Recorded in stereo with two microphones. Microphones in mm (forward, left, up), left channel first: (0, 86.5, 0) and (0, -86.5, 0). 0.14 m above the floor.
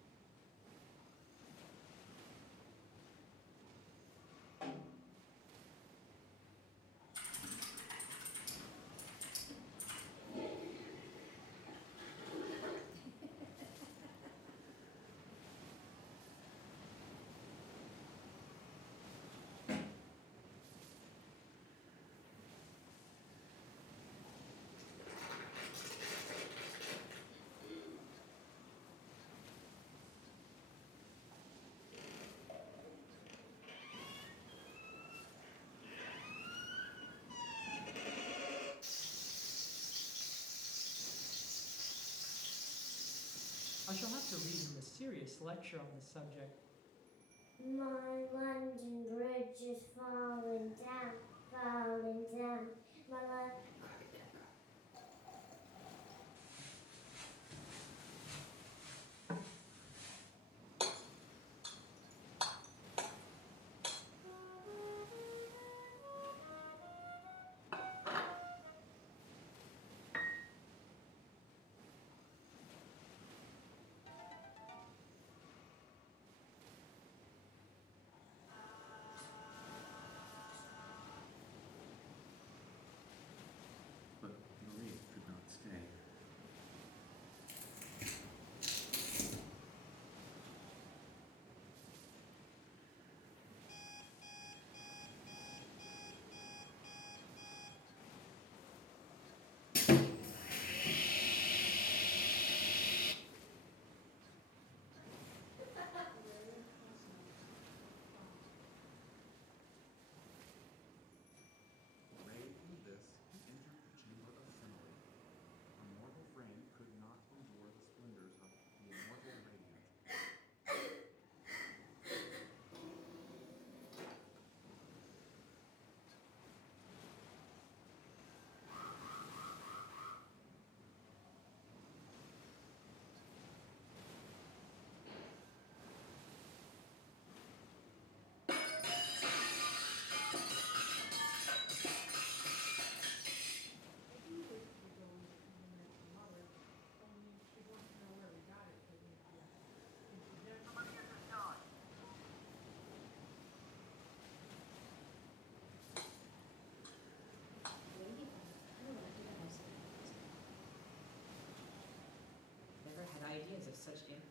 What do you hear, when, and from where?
4.6 s a snare drum: 5° right (ahead or behind), 4 m
7.1 s typing on a keyboard: 25° right (ahead or behind), 4 m
10.1 s a toilet flushing: 50° left (ahead or behind), 4 m
12.9 s a giggle: 15° right (ahead or behind), 2 m
19.7 s a thud: 30° left (ahead or behind), 4.5 m
24.8 s crumpling: 40° left (ahead or behind), 5 m
27.3 s throat clearing: 40° left (ahead or behind), 1.9 m
31.9 s a squeak: 45° left (ahead or behind), 1.3 m
38.8 s frying: 5° left (ahead or behind), 4.5 m
43.9 s a woman speaking: centre (ahead or behind), 1.3 m
47.6 s singing: 20° left (ahead or behind), 5 m
53.6 s whispering: 50° left (ahead or behind), 5.5 m
54.9 s boiling: 5° left (ahead or behind), 1.1 m
56.4 s footsteps: 15° right (ahead or behind), 2 m; by 60.3 s 10° left (ahead or behind), 4.5 m
59.3 s knocking: 20° right (ahead or behind), 1.3 m
60.8 s hammering: 35° right (ahead or behind), 1.3 m
64.2 s a flute: 35° right (ahead or behind), 0.9 m
67.7 s dishes clattering: 15° right (ahead or behind), 0.9 m
70.1 s a piano: 5° left (ahead or behind), 0.9 m
74.1 s a ringtone: 35° left (ahead or behind), 1.0 m
78.5 s singing: 20° left (ahead or behind), 3 m
84.2 s a man speaking: 5° right (ahead or behind), 1.3 m
87.5 s tearing paper: 55° right (ahead or behind), 2 m
93.7 s an alarm clock: 45° left (ahead or behind), 1.2 m
99.8 s sawing: 60° left (ahead or behind), 0.6 m
104.7 s laughter: 40° left (ahead or behind), 4.5 m
106.1 s a woman speaking: 20° right (ahead or behind), 4 m
112.2 s a man speaking: 15° left (ahead or behind), 1.1 m
118.9 s crying: 55° left (ahead or behind), 4.5 m
122.7 s a drawer: 5° left (ahead or behind), 2 m
128.7 s an alarm: 5° left (ahead or behind), 5.5 m
135.1 s a gunshot: 65° left (ahead or behind), 2.5 m
138.5 s breaking glass: 60° right (ahead or behind), 1.1 m
144.1 s a woman speaking: 40° left (ahead or behind), 5.5 m
150.7 s a man speaking: 10° right (ahead or behind), 1.2 m
156.0 s hammering: 10° left (ahead or behind), 0.9 m
157.9 s a woman speaking: 45° left (ahead or behind), 1.9 m
162.8 s a man speaking: 20° left (ahead or behind), 1.5 m